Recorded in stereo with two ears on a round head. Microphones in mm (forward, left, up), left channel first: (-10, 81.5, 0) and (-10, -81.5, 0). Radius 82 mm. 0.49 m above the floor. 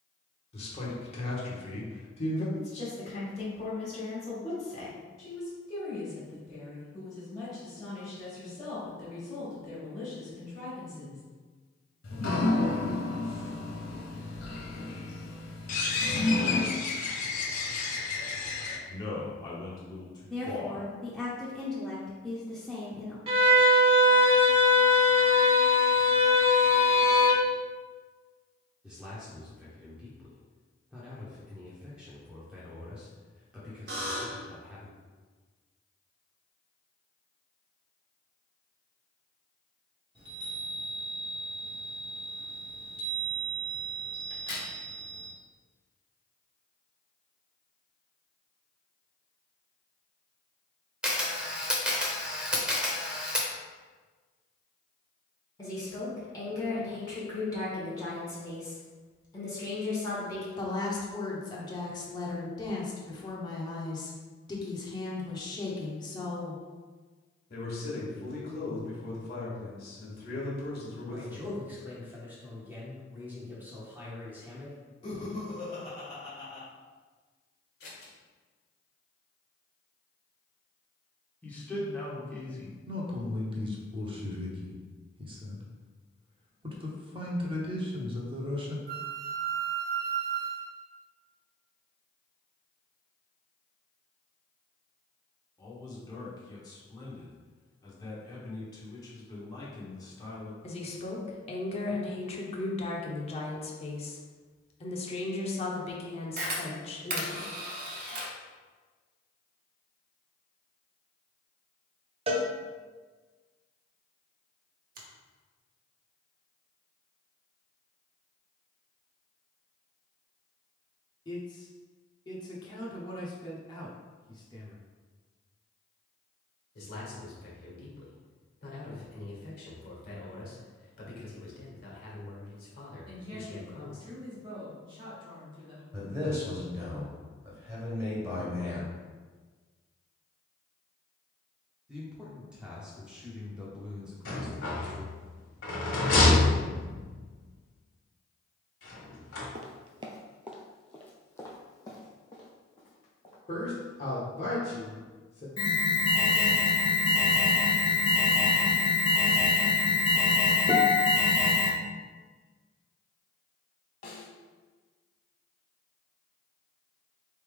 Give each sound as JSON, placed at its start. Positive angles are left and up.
{"t": 0.5, "sound": "a man speaking", "side_deg": 35, "distance_m": 1.2}
{"t": 2.5, "sound": "a woman speaking", "side_deg": 40, "distance_m": 1.5}
{"t": 5.2, "sound": "a woman speaking", "side_deg": 20, "distance_m": 1.8}
{"t": 12.0, "sound": "dripping", "side_deg": 85, "distance_m": 1.7}
{"t": 15.7, "sound": "a bird", "side_deg": 45, "distance_m": 0.7}
{"t": 18.9, "sound": "a man speaking", "side_deg": 25, "distance_m": 0.7}
{"t": 20.3, "sound": "a woman speaking", "side_deg": 0, "distance_m": 0.8}
{"t": 23.3, "sound": "a violin", "side_deg": -30, "distance_m": 0.6}
{"t": 28.8, "sound": "a man speaking", "side_deg": -5, "distance_m": 0.8}
{"t": 33.9, "sound": "a buzzer", "side_deg": -55, "distance_m": 1.1}
{"t": 40.1, "sound": "a chime", "side_deg": -25, "distance_m": 1.2}
{"t": 44.3, "sound": "a crack", "side_deg": 20, "distance_m": 1.2}
{"t": 51.0, "sound": "a camera shutter", "side_deg": -5, "distance_m": 0.7}
{"t": 55.6, "sound": "a woman speaking", "side_deg": 20, "distance_m": 1.2}
{"t": 60.6, "sound": "a woman speaking", "side_deg": 25, "distance_m": 0.9}
{"t": 67.5, "sound": "a man speaking", "side_deg": 60, "distance_m": 1.7}
{"t": 71.1, "sound": "a man speaking", "side_deg": -10, "distance_m": 1.2}
{"t": 75.0, "sound": "laughter", "side_deg": 30, "distance_m": 1.8}
{"t": 77.8, "sound": "scissors", "side_deg": 60, "distance_m": 1.6}
{"t": 81.4, "sound": "a man speaking", "side_deg": 10, "distance_m": 1.2}
{"t": 82.9, "sound": "a man speaking", "side_deg": -30, "distance_m": 0.8}
{"t": 88.9, "sound": "a flute", "side_deg": -50, "distance_m": 0.6}
{"t": 95.6, "sound": "a man speaking", "side_deg": 20, "distance_m": 1.1}
{"t": 100.6, "sound": "a woman speaking", "side_deg": 35, "distance_m": 0.8}
{"t": 106.4, "sound": "a camera shutter", "side_deg": -55, "distance_m": 1.0}
{"t": 112.3, "sound": "a cowbell", "side_deg": -30, "distance_m": 0.5}
{"t": 115.0, "sound": "a finger snap", "side_deg": -50, "distance_m": 1.0}
{"t": 121.2, "sound": "a man speaking", "side_deg": 25, "distance_m": 0.8}
{"t": 126.8, "sound": "a man speaking", "side_deg": 55, "distance_m": 1.6}
{"t": 133.1, "sound": "a woman speaking", "side_deg": -25, "distance_m": 1.4}
{"t": 135.9, "sound": "a man speaking", "side_deg": -15, "distance_m": 1.9}
{"t": 141.9, "sound": "a man speaking", "side_deg": -5, "distance_m": 0.7}
{"t": 144.2, "sound": "a rattle", "side_deg": 80, "distance_m": 1.4}
{"t": 149.6, "sound": "footsteps", "side_deg": -45, "distance_m": 0.6}
{"t": 153.5, "sound": "a man speaking", "side_deg": 35, "distance_m": 0.9}
{"t": 155.6, "sound": "an alarm", "side_deg": 35, "distance_m": 1.8}
{"t": 160.7, "sound": "a guitar", "side_deg": -10, "distance_m": 0.6}
{"t": 164.0, "sound": "a snare drum", "side_deg": 50, "distance_m": 0.9}